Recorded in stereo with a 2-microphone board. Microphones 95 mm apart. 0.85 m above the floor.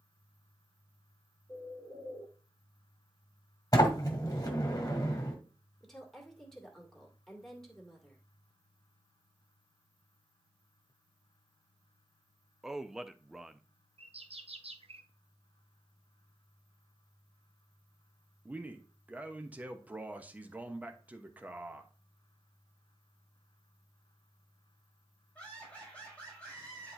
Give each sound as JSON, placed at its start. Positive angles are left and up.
{"t": 1.5, "sound": "a bird", "side_deg": -30, "distance_m": 2.0}
{"t": 3.7, "sound": "a sliding door", "side_deg": 35, "distance_m": 1.5}
{"t": 5.8, "sound": "a woman speaking", "side_deg": 5, "distance_m": 2.0}
{"t": 12.6, "sound": "a man speaking", "side_deg": -5, "distance_m": 0.5}
{"t": 14.0, "sound": "a bird", "side_deg": -75, "distance_m": 0.8}
{"t": 18.4, "sound": "a man speaking", "side_deg": -15, "distance_m": 1.0}
{"t": 25.4, "sound": "laughter", "side_deg": 15, "distance_m": 4.5}